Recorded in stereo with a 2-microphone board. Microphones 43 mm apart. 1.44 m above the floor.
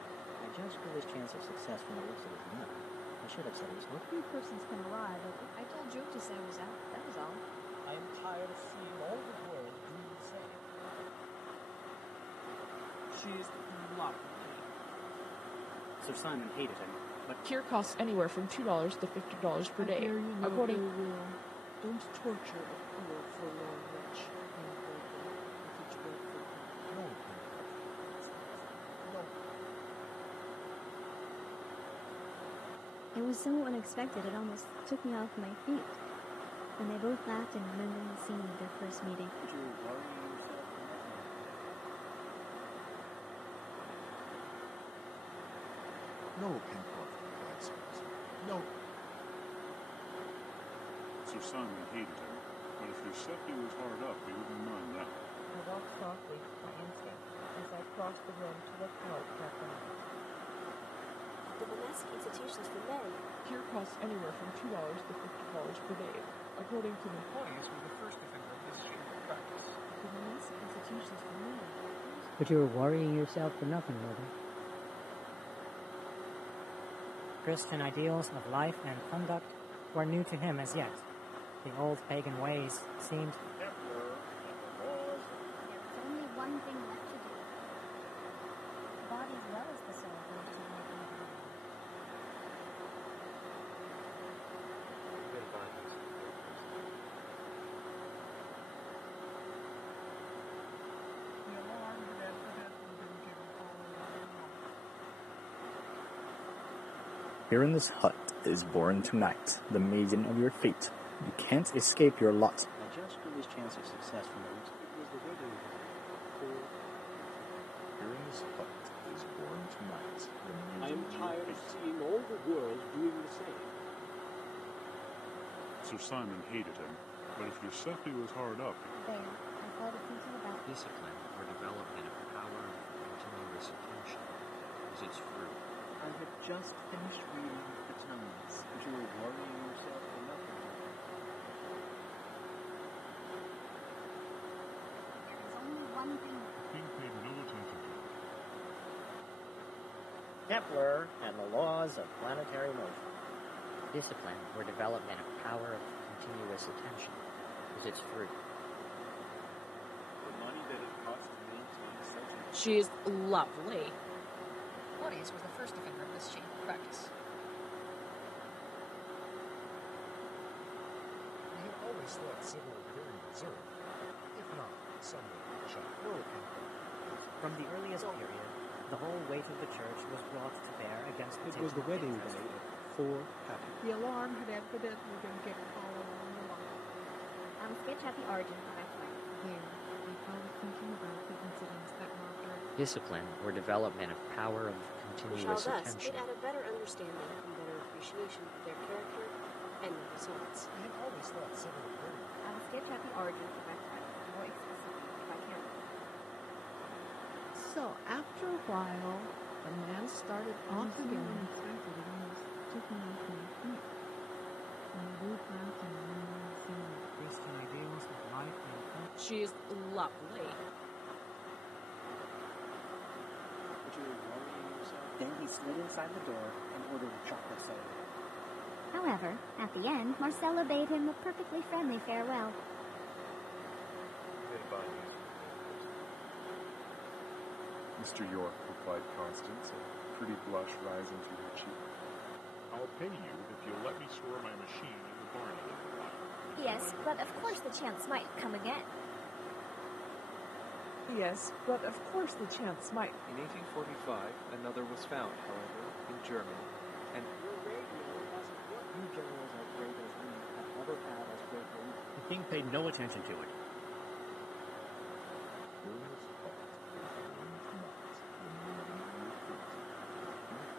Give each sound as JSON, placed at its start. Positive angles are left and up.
{"t": 0.4, "sound": "a man speaking", "side_deg": 45}
{"t": 4.1, "sound": "a woman speaking", "side_deg": 35}
{"t": 5.6, "sound": "a woman speaking", "side_deg": -25}
{"t": 7.9, "sound": "a man speaking", "side_deg": -90}
{"t": 13.1, "sound": "a woman speaking", "side_deg": 60}
{"t": 16.0, "sound": "a man speaking", "side_deg": 60}
{"t": 17.4, "sound": "a woman speaking", "side_deg": -20}
{"t": 19.8, "sound": "a woman speaking", "side_deg": -70}
{"t": 21.8, "sound": "a woman speaking", "side_deg": 25}
{"t": 26.9, "sound": "a man speaking", "side_deg": 80}
{"t": 33.1, "sound": "a woman speaking", "side_deg": 25}
{"t": 39.4, "sound": "a man speaking", "side_deg": -80}
{"t": 46.4, "sound": "a man speaking", "side_deg": 15}
{"t": 51.3, "sound": "a man speaking", "side_deg": 15}
{"t": 55.5, "sound": "a woman speaking", "side_deg": 60}
{"t": 61.5, "sound": "a woman speaking", "side_deg": 10}
{"t": 63.5, "sound": "a woman speaking", "side_deg": 20}
{"t": 67.3, "sound": "a man speaking", "side_deg": -45}
{"t": 69.9, "sound": "a woman speaking", "side_deg": -20}
{"t": 72.4, "sound": "a man speaking", "side_deg": -30}
{"t": 77.4, "sound": "a man speaking", "side_deg": -65}
{"t": 83.6, "sound": "a man speaking", "side_deg": 50}
{"t": 85.7, "sound": "a woman speaking", "side_deg": -40}
{"t": 89.0, "sound": "a woman speaking", "side_deg": 65}
{"t": 95.2, "sound": "a man speaking", "side_deg": -55}
{"t": 101.5, "sound": "a woman speaking", "side_deg": 60}
{"t": 107.5, "sound": "a man speaking", "side_deg": 70}
{"t": 112.8, "sound": "a man speaking", "side_deg": 15}
{"t": 114.8, "sound": "a man speaking", "side_deg": 30}
{"t": 118.0, "sound": "a man speaking", "side_deg": 25}
{"t": 120.8, "sound": "a man speaking", "side_deg": 20}
{"t": 125.8, "sound": "a man speaking", "side_deg": 20}
{"t": 129.0, "sound": "a woman speaking", "side_deg": 70}
{"t": 130.7, "sound": "a man speaking", "side_deg": -5}
{"t": 136.0, "sound": "a woman speaking", "side_deg": 75}
{"t": 138.7, "sound": "a man speaking", "side_deg": 55}
{"t": 145.3, "sound": "a woman speaking", "side_deg": -85}
{"t": 146.6, "sound": "a man speaking", "side_deg": 50}
{"t": 150.5, "sound": "a man speaking", "side_deg": 65}
{"t": 153.9, "sound": "a man speaking", "side_deg": 45}
{"t": 160.2, "sound": "a man speaking", "side_deg": 75}
{"t": 162.5, "sound": "a woman speaking", "side_deg": -20}
{"t": 165.0, "sound": "a man speaking", "side_deg": 0}
{"t": 171.5, "sound": "a man speaking", "side_deg": -5}
{"t": 176.0, "sound": "a man speaking", "side_deg": -40}
{"t": 177.4, "sound": "a man speaking", "side_deg": -65}
{"t": 181.4, "sound": "a man speaking", "side_deg": -25}
{"t": 183.8, "sound": "a woman speaking", "side_deg": 30}
{"t": 187.6, "sound": "a woman speaking", "side_deg": 50}
{"t": 189.3, "sound": "a woman speaking", "side_deg": -20}
{"t": 192.8, "sound": "a man speaking", "side_deg": -10}
{"t": 195.3, "sound": "a woman speaking", "side_deg": -10}
{"t": 200.7, "sound": "a man speaking", "side_deg": 20}
{"t": 202.4, "sound": "a woman speaking", "side_deg": 60}
{"t": 207.6, "sound": "a woman speaking", "side_deg": -30}
{"t": 210.7, "sound": "a woman speaking", "side_deg": 35}
{"t": 217.2, "sound": "a man speaking", "side_deg": 85}
{"t": 219.2, "sound": "a woman speaking", "side_deg": -15}
{"t": 223.8, "sound": "a man speaking", "side_deg": 0}
{"t": 225.2, "sound": "a man speaking", "side_deg": -60}
{"t": 228.9, "sound": "a woman speaking", "side_deg": -65}
{"t": 234.4, "sound": "a man speaking", "side_deg": 55}
{"t": 238.0, "sound": "a man speaking", "side_deg": -60}
{"t": 242.7, "sound": "a man speaking", "side_deg": 25}
{"t": 246.6, "sound": "a woman speaking", "side_deg": -55}
{"t": 251.1, "sound": "a woman speaking", "side_deg": 80}
{"t": 253.3, "sound": "a man speaking", "side_deg": 10}
{"t": 257.4, "sound": "a man speaking", "side_deg": 0}
{"t": 258.9, "sound": "a man speaking", "side_deg": -5}
{"t": 262.2, "sound": "a man speaking", "side_deg": -60}
{"t": 265.8, "sound": "a man speaking", "side_deg": 20}